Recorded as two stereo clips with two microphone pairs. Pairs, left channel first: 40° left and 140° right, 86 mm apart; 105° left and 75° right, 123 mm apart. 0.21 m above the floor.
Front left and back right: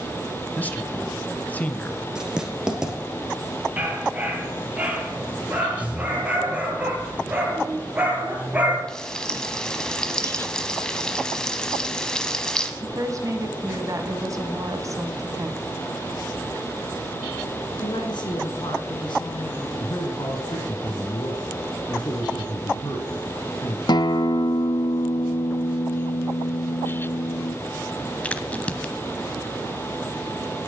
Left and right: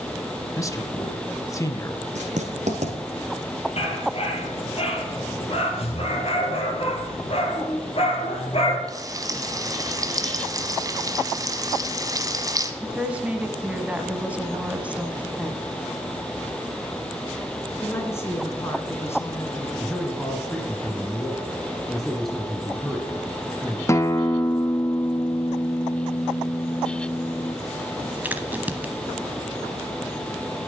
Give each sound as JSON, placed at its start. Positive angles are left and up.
{"t": 0.6, "sound": "a man speaking", "azimuth_deg": 85, "distance_m": 1.1}
{"t": 2.1, "sound": "writing", "azimuth_deg": -60, "distance_m": 2.5}
{"t": 3.8, "sound": "a dog barking", "azimuth_deg": 145, "distance_m": 2.5}
{"t": 8.9, "sound": "frying", "azimuth_deg": -35, "distance_m": 1.3}
{"t": 12.8, "sound": "a woman speaking", "azimuth_deg": -145, "distance_m": 1.7}
{"t": 17.8, "sound": "a woman speaking", "azimuth_deg": 40, "distance_m": 2.5}
{"t": 19.8, "sound": "a man speaking", "azimuth_deg": 20, "distance_m": 1.9}
{"t": 23.9, "sound": "a guitar", "azimuth_deg": 45, "distance_m": 0.7}
{"t": 28.2, "sound": "a crack", "azimuth_deg": -10, "distance_m": 0.9}